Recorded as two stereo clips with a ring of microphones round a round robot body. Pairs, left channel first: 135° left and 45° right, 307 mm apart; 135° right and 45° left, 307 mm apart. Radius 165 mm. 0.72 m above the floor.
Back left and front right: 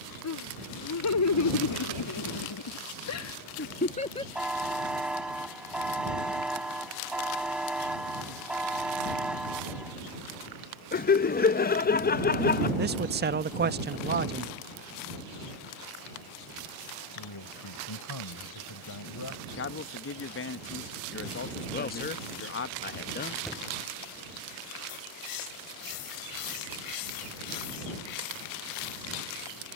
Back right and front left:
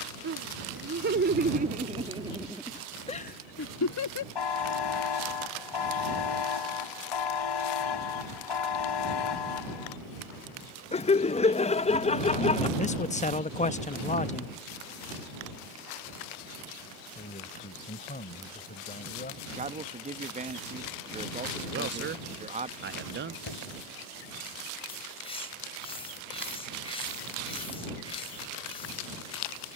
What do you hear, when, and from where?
0.2 s laughter: 95° left; by 4.2 s 150° right
4.3 s a buzzer: 130° right
10.9 s laughter: 170° left
12.8 s a man speaking: 80° right
17.1 s a man speaking: 160° left
19.6 s a man speaking: 105° left
21.7 s a man speaking: 85° left
23.4 s a door slam: 135° right
24.9 s a bird: 150° left